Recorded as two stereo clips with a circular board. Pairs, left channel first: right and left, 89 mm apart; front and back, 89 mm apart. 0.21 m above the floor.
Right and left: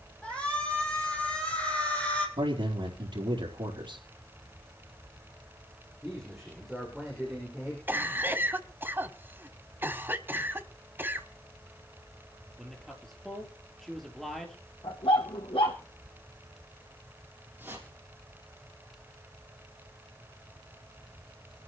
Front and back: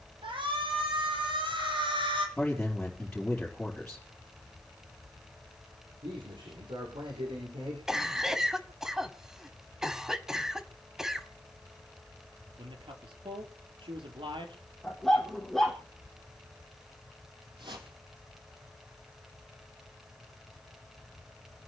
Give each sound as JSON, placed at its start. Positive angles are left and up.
{"t": 0.2, "sound": "a shout", "azimuth_deg": -170, "distance_m": 8.0}
{"t": 2.4, "sound": "a man speaking", "azimuth_deg": 80, "distance_m": 4.5}
{"t": 6.0, "sound": "a man speaking", "azimuth_deg": 180, "distance_m": 8.5}
{"t": 7.9, "sound": "a cough", "azimuth_deg": 100, "distance_m": 1.1}
{"t": 12.6, "sound": "a man speaking", "azimuth_deg": 180, "distance_m": 4.5}
{"t": 14.8, "sound": "a dog barking", "azimuth_deg": -85, "distance_m": 4.0}
{"t": 17.6, "sound": "a whoosh", "azimuth_deg": 155, "distance_m": 4.5}